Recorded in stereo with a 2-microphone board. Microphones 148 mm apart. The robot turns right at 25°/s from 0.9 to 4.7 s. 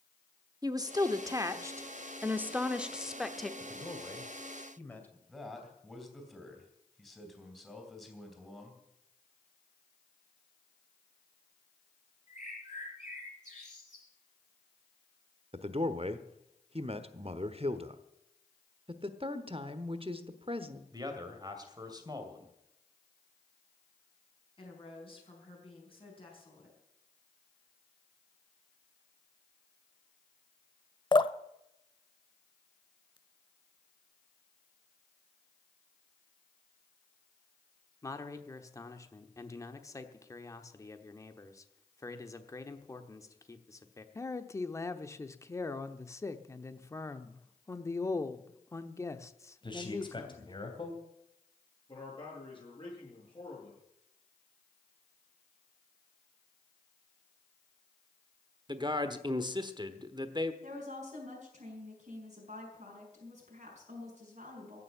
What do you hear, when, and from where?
0.6 s a woman speaking: 25° right (ahead or behind), 0.9 m; by 3.5 s centre (ahead or behind), 0.9 m
3.6 s a man speaking: 35° left (ahead or behind), 2.5 m; by 5.2 s 10° left (ahead or behind), 2.5 m
5.3 s a man speaking: centre (ahead or behind), 3.5 m
12.3 s a bird: 55° left (ahead or behind), 7.5 m
15.5 s a man speaking: 40° right (ahead or behind), 1.0 m
18.9 s a woman speaking: 40° right (ahead or behind), 1.1 m
20.9 s a man speaking: 25° right (ahead or behind), 2.5 m
24.6 s a woman speaking: 40° left (ahead or behind), 5 m
31.1 s dripping: 30° left (ahead or behind), 0.6 m
38.0 s a man speaking: 20° left (ahead or behind), 1.1 m
44.1 s a man speaking: 20° left (ahead or behind), 0.8 m
49.6 s a man speaking: 30° left (ahead or behind), 3 m
51.9 s a man speaking: 35° left (ahead or behind), 6.5 m
58.7 s a man speaking: 30° right (ahead or behind), 1.0 m
60.6 s a woman speaking: 55° right (ahead or behind), 5 m